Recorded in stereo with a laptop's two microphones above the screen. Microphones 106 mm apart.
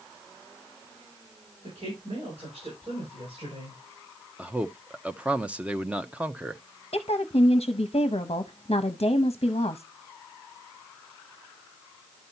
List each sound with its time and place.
1.6 s a woman speaking: 60° right (ahead or behind), 6.5 m; by 3.8 s 65° right (ahead or behind), 7.5 m
4.4 s a man speaking: 10° right (ahead or behind), 0.5 m
6.9 s a woman speaking: 60° left (ahead or behind), 0.7 m